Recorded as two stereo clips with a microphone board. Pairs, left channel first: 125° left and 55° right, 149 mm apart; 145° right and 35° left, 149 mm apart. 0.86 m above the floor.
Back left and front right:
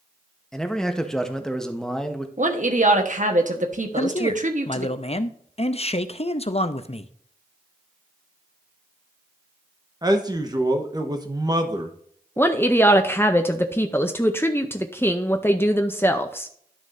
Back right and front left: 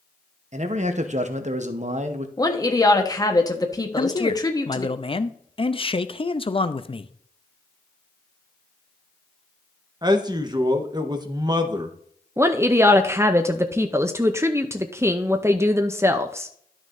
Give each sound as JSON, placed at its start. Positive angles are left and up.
{"t": 0.5, "sound": "a man speaking", "azimuth_deg": 40, "distance_m": 0.9}
{"t": 2.4, "sound": "a woman speaking", "azimuth_deg": -80, "distance_m": 1.2}
{"t": 4.0, "sound": "a man speaking", "azimuth_deg": 165, "distance_m": 0.5}
{"t": 10.0, "sound": "a man speaking", "azimuth_deg": -10, "distance_m": 1.0}
{"t": 12.4, "sound": "a woman speaking", "azimuth_deg": 75, "distance_m": 0.6}